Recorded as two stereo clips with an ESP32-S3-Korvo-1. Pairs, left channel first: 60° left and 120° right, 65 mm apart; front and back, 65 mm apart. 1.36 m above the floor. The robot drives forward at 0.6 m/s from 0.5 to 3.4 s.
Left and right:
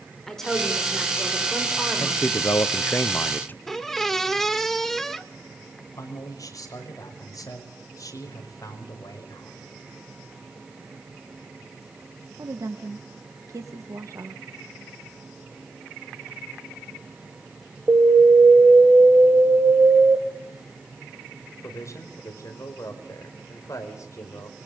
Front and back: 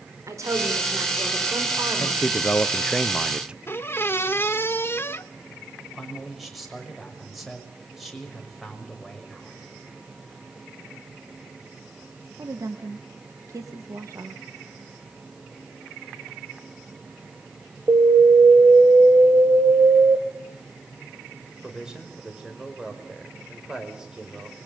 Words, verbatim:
I told you Miss Maxwell, the film's horrible. Let's keep developing train-minded. Finally, she started out and said she had found the way out. Hello, Duncan. Kisses, watch out. Provision for the general welfare implies general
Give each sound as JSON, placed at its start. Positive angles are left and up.
{"t": 0.3, "sound": "a woman speaking", "azimuth_deg": 145, "distance_m": 5.0}
{"t": 2.0, "sound": "a man speaking", "azimuth_deg": 35, "distance_m": 0.9}
{"t": 3.7, "sound": "a squeak", "azimuth_deg": -25, "distance_m": 1.2}
{"t": 6.0, "sound": "a man speaking", "azimuth_deg": 90, "distance_m": 6.5}
{"t": 12.4, "sound": "a woman speaking", "azimuth_deg": -150, "distance_m": 1.5}
{"t": 17.9, "sound": "an alarm", "azimuth_deg": -165, "distance_m": 2.5}
{"t": 21.6, "sound": "a man speaking", "azimuth_deg": 100, "distance_m": 4.5}